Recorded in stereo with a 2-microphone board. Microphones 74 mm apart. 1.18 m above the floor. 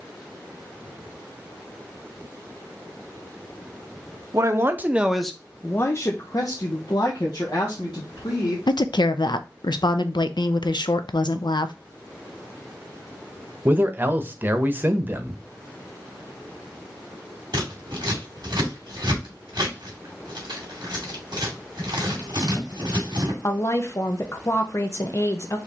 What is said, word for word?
What I want to know is, why should Cresty the Flycatcher ask me to plead? I took care of that, responded Blakeney with his short, pleasant laugh. Whither else dare we send them? A life form that cooperates and aids. Oh,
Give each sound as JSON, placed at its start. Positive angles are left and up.
{"t": 4.3, "sound": "a man speaking", "side_deg": -40, "distance_m": 0.7}
{"t": 8.7, "sound": "a woman speaking", "side_deg": 75, "distance_m": 0.5}
{"t": 13.7, "sound": "a man speaking", "side_deg": -25, "distance_m": 0.7}
{"t": 17.5, "sound": "scissors", "side_deg": -70, "distance_m": 2.0}
{"t": 23.4, "sound": "a woman speaking", "side_deg": 40, "distance_m": 0.8}